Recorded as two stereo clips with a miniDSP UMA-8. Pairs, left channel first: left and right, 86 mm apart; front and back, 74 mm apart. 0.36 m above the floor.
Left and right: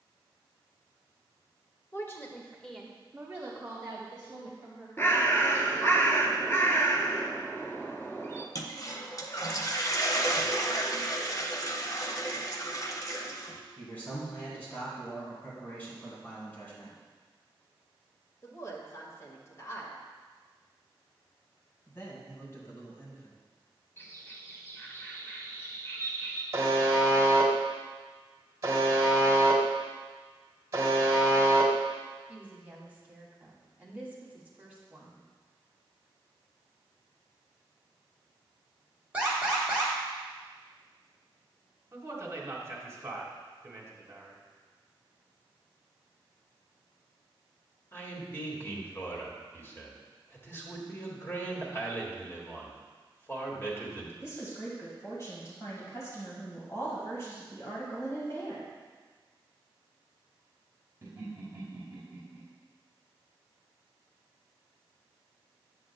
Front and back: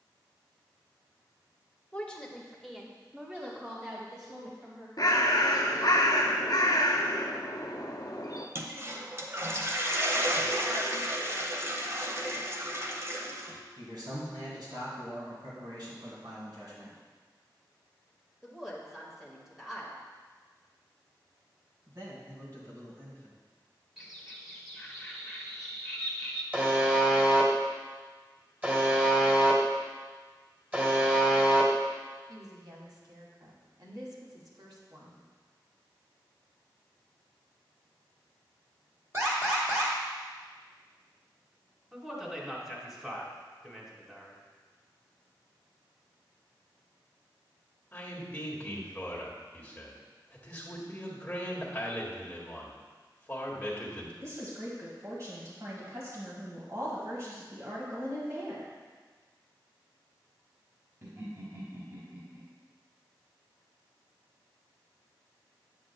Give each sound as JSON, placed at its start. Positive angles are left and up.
{"t": 1.9, "sound": "a woman speaking", "azimuth_deg": 65, "distance_m": 1.0}
{"t": 5.0, "sound": "a bird", "azimuth_deg": 30, "distance_m": 0.9}
{"t": 8.6, "sound": "a toilet flushing", "azimuth_deg": 135, "distance_m": 0.7}
{"t": 13.8, "sound": "a man speaking", "azimuth_deg": 160, "distance_m": 2.5}
{"t": 18.4, "sound": "a woman speaking", "azimuth_deg": 100, "distance_m": 1.6}
{"t": 21.9, "sound": "a man speaking", "azimuth_deg": 145, "distance_m": 2.5}
{"t": 24.0, "sound": "a bird", "azimuth_deg": 95, "distance_m": 1.5}
{"t": 26.5, "sound": "a buzzer", "azimuth_deg": -120, "distance_m": 1.4}
{"t": 32.3, "sound": "a woman speaking", "azimuth_deg": -155, "distance_m": 1.9}
{"t": 39.1, "sound": "an alarm", "azimuth_deg": -150, "distance_m": 2.0}
{"t": 41.9, "sound": "a man speaking", "azimuth_deg": -105, "distance_m": 1.7}
{"t": 47.9, "sound": "a man speaking", "azimuth_deg": 55, "distance_m": 1.6}
{"t": 54.2, "sound": "a woman speaking", "azimuth_deg": 140, "distance_m": 2.0}
{"t": 61.0, "sound": "laughter", "azimuth_deg": -145, "distance_m": 3.0}